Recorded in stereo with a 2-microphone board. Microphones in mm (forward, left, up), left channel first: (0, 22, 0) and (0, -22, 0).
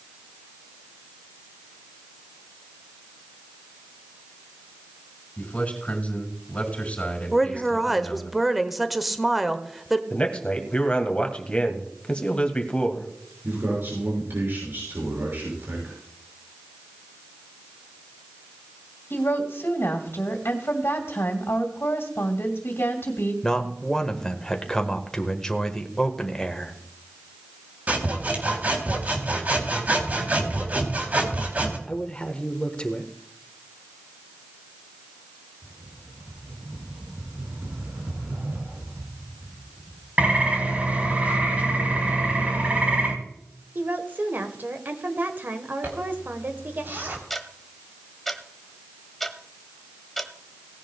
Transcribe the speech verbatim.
He flushed crimson, left her side, and For in paced her up and eyes was down the burning such a smile that The next night we were on the watch again, concealed as before. You've got some limitations to it, I should think. He wrote soon after, and from that time our correspondence began to be Not one of them had come up to enjoy the open air. I would have you look to it. He wrote soon after, and from that time our correspondence began.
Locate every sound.
5.4 s a man speaking: 30° left (ahead or behind), 4.5 m
7.3 s a woman speaking: 5° right (ahead or behind), 1.1 m
10.1 s a man speaking: 25° left (ahead or behind), 1.9 m
13.4 s a man speaking: 55° right (ahead or behind), 6 m
19.1 s a woman speaking: 65° left (ahead or behind), 2.5 m
23.4 s a man speaking: 15° left (ahead or behind), 1.5 m
27.9 s sawing: 35° right (ahead or behind), 3 m
31.9 s a man speaking: 25° left (ahead or behind), 1.3 m
35.6 s a rattle: 40° right (ahead or behind), 4.5 m
40.2 s a bird: 30° right (ahead or behind), 3 m
43.8 s a woman speaking: 45° right (ahead or behind), 1.4 m
45.8 s a zipper: 55° right (ahead or behind), 3 m
47.3 s ticking: 5° left (ahead or behind), 1.1 m